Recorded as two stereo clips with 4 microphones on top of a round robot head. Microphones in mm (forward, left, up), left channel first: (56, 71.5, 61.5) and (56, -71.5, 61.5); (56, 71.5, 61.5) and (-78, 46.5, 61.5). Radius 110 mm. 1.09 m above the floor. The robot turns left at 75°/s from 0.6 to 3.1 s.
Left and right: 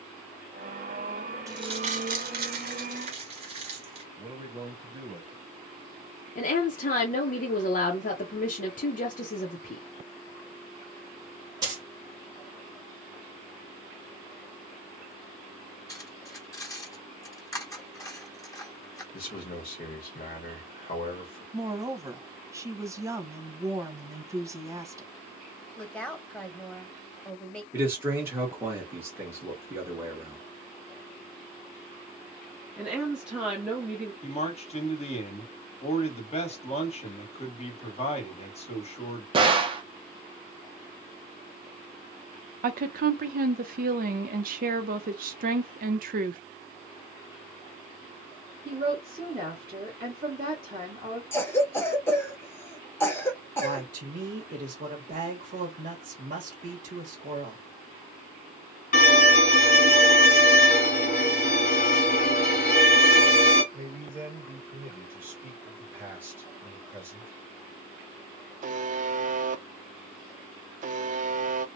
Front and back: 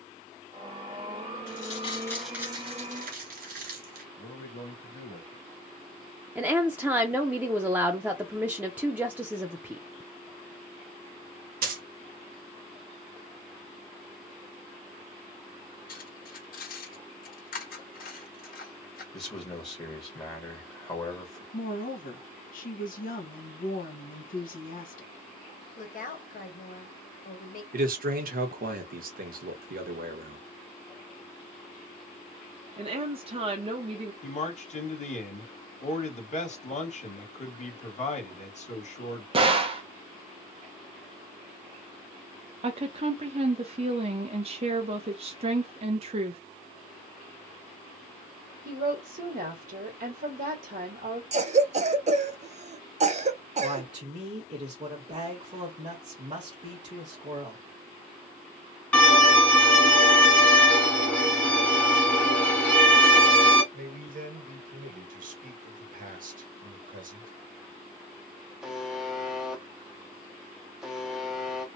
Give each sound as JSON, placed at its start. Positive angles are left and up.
{"t": 1.5, "sound": "crumpling", "azimuth_deg": -20, "distance_m": 1.2}
{"t": 4.2, "sound": "a man speaking", "azimuth_deg": -35, "distance_m": 1.0}
{"t": 6.3, "sound": "a woman speaking", "azimuth_deg": 110, "distance_m": 0.6}
{"t": 11.6, "sound": "a dropped coin", "azimuth_deg": -160, "distance_m": 0.6}
{"t": 15.9, "sound": "cutlery clinking", "azimuth_deg": 20, "distance_m": 1.1}
{"t": 19.1, "sound": "a man speaking", "azimuth_deg": 70, "distance_m": 1.1}
{"t": 21.5, "sound": "a woman speaking", "azimuth_deg": -20, "distance_m": 0.9}
{"t": 25.8, "sound": "a woman speaking", "azimuth_deg": 10, "distance_m": 1.3}
{"t": 27.7, "sound": "a man speaking", "azimuth_deg": -165, "distance_m": 1.0}
{"t": 32.8, "sound": "a woman speaking", "azimuth_deg": -170, "distance_m": 0.8}
{"t": 34.2, "sound": "a man speaking", "azimuth_deg": 45, "distance_m": 1.3}
{"t": 39.3, "sound": "a gunshot", "azimuth_deg": -135, "distance_m": 0.7}
{"t": 42.6, "sound": "a woman speaking", "azimuth_deg": -120, "distance_m": 0.6}
{"t": 48.6, "sound": "a woman speaking", "azimuth_deg": -160, "distance_m": 1.2}
{"t": 51.3, "sound": "a cough", "azimuth_deg": 165, "distance_m": 0.8}
{"t": 53.6, "sound": "a woman speaking", "azimuth_deg": -115, "distance_m": 1.1}
{"t": 58.9, "sound": "a violin", "azimuth_deg": 85, "distance_m": 1.4}
{"t": 63.7, "sound": "a man speaking", "azimuth_deg": -165, "distance_m": 1.4}
{"t": 68.6, "sound": "a buzzer", "azimuth_deg": -85, "distance_m": 0.5}